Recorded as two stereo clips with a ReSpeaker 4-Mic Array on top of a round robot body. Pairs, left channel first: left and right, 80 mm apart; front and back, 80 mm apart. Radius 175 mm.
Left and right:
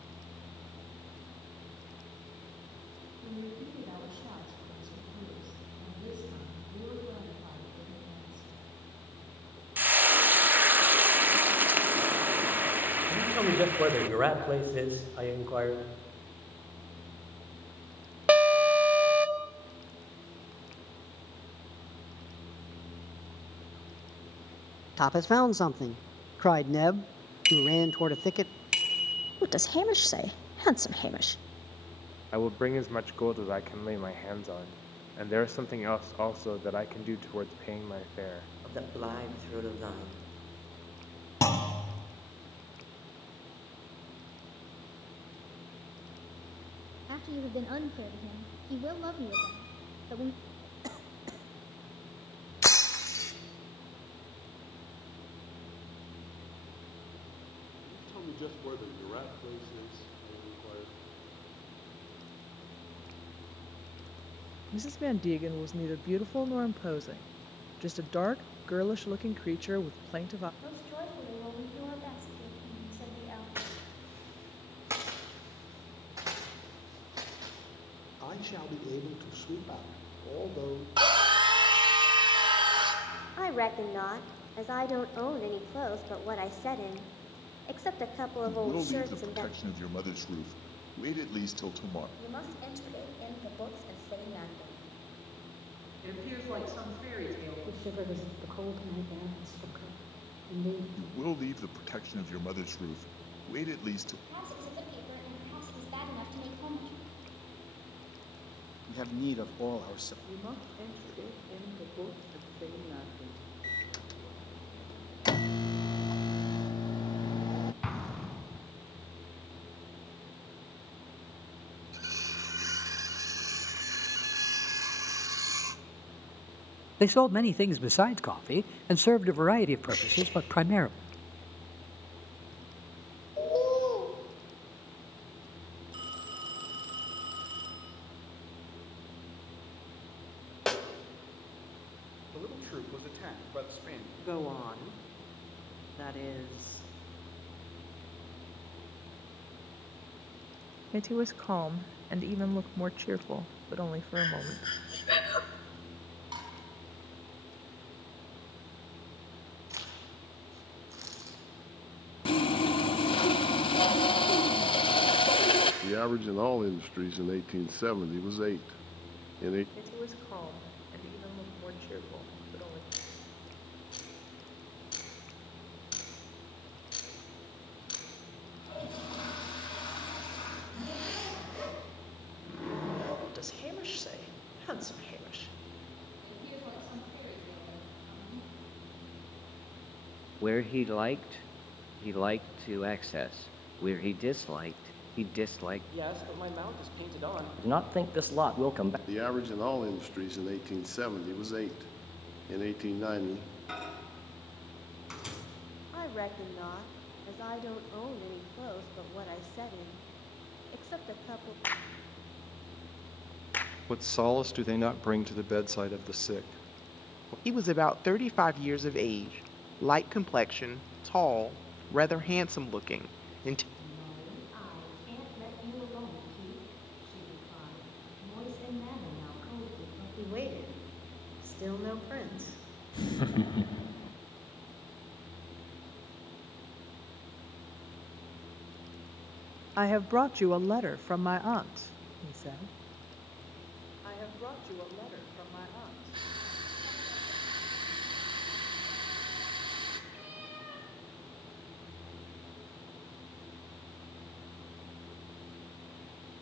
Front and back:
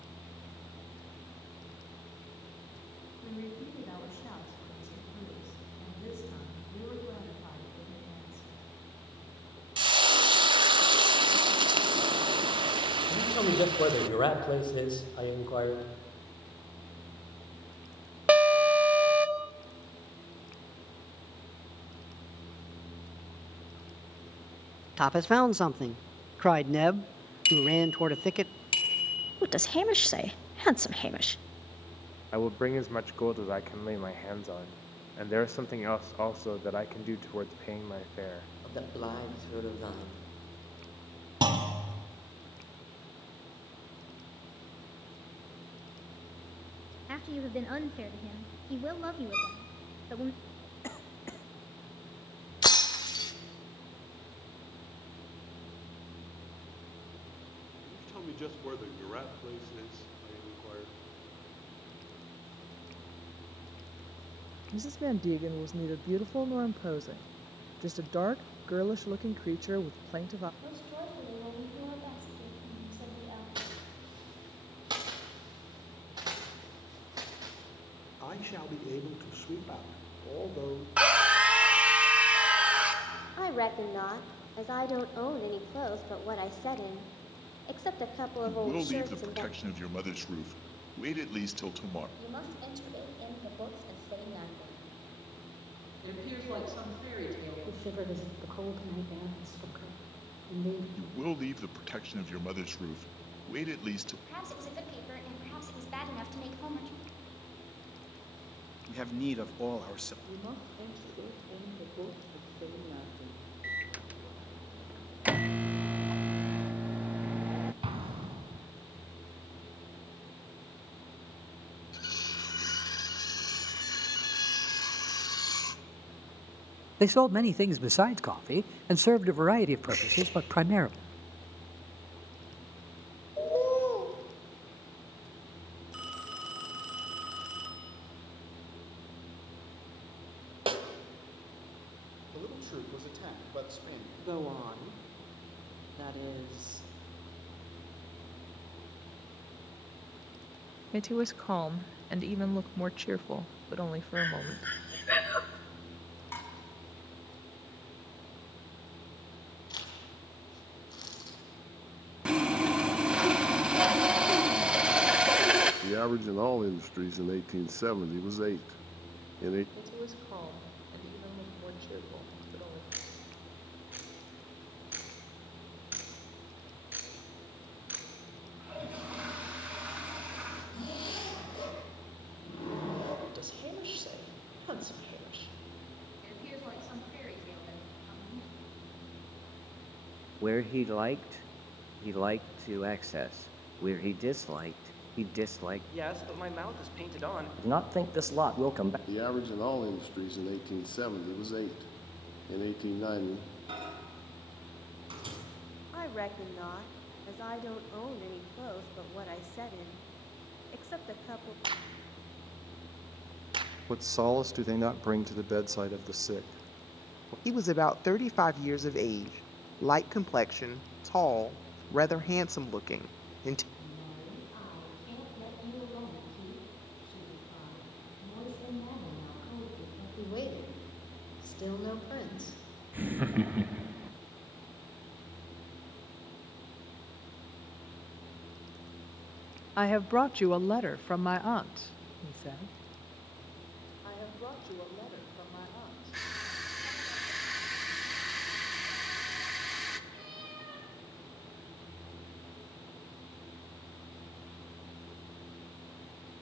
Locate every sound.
3.2 s a woman speaking: 60° right, 7.5 m
9.8 s frying: 160° right, 0.7 m
13.1 s a man speaking: 20° right, 3.5 m
18.3 s an alarm: 135° right, 1.0 m
25.0 s a man speaking: 105° left, 0.6 m
27.4 s a bicycle bell: 10° right, 3.5 m
29.4 s a woman speaking: 75° left, 0.7 m
32.3 s a man speaking: 45° left, 0.8 m
38.6 s a man speaking: 30° right, 4 m
41.4 s a clunk: 145° left, 2.5 m
47.1 s a woman speaking: 105° right, 1.3 m
49.3 s a violin: 75° left, 1.7 m
50.8 s a cough: 55° right, 2 m
52.6 s breaking glass: 35° left, 1.6 m
57.8 s a man speaking: 85° left, 3 m
64.7 s a woman speaking: straight behind, 0.5 m
70.6 s a woman speaking: 155° left, 5.5 m
73.5 s footsteps: 155° right, 7.5 m; by 77.5 s 130° right, 5.5 m
78.2 s a man speaking: 60° left, 3.5 m
81.0 s a scream: 105° right, 3.5 m
83.4 s a woman speaking: 35° left, 2 m
88.5 s a man speaking: 90° left, 1.8 m
92.2 s a woman speaking: 145° left, 4 m
96.0 s a woman speaking: 150° right, 8.5 m
97.7 s a woman speaking: 130° right, 2.5 m
101.0 s a man speaking: 100° left, 1.2 m
104.3 s a woman speaking: 90° right, 5.5 m
108.9 s a man speaking: 85° left, 1.5 m
110.2 s a woman speaking: 155° right, 2.5 m
113.6 s a microwave: 110° left, 0.5 m
117.8 s an explosion: 175° left, 3 m
121.9 s cutlery clinking: 40° right, 0.6 m
127.0 s a man speaking: 140° left, 0.6 m
129.9 s cutlery clinking: 130° left, 2 m
133.4 s a bird: 65° left, 3.5 m
135.9 s a phone ringing: 100° right, 3.5 m
140.7 s a snare drum: 175° left, 2 m
142.3 s a man speaking: 160° right, 3 m
144.2 s a woman speaking: 160° left, 2.5 m
150.9 s a woman speaking: 100° right, 0.6 m
154.2 s breathing: 70° left, 0.6 m
156.3 s dishes clattering: 65° right, 5 m
159.7 s a zipper: 35° right, 6 m
162.2 s sawing: 100° left, 0.7 m
165.8 s a man speaking: 155° right, 0.6 m
169.8 s a woman speaking: 150° left, 3.5 m
172.9 s ticking: 110° left, 4 m
178.6 s a toilet flushing: 105° left, 7 m
180.7 s a zipper: 10° left, 9.5 m
183.2 s a woman speaking: 175° left, 4 m
186.2 s a woman speaking: 105° right, 9 m
190.4 s a man speaking: 155° left, 0.8 m
195.9 s a man speaking: 100° right, 3 m
197.6 s a man speaking: 145° right, 1.2 m
199.1 s a man speaking: 5° right, 2.0 m
203.7 s a microwave: 175° right, 8 m
205.9 s a woman speaking: 55° left, 2 m
211.6 s a crack: 160° left, 1.2 m
213.9 s a man speaking: 165° left, 0.9 m
217.4 s a woman speaking: 20° left, 0.5 m
223.8 s a woman speaking: 10° left, 9.5 m
230.2 s a woman speaking: 25° right, 4.5 m
232.9 s laughter: 110° left, 1.1 m
239.8 s a woman speaking: 65° right, 0.6 m
244.0 s a woman speaking: 30° left, 3 m
246.1 s crushing: 90° right, 2.5 m
250.1 s a cat meowing: 160° right, 8.5 m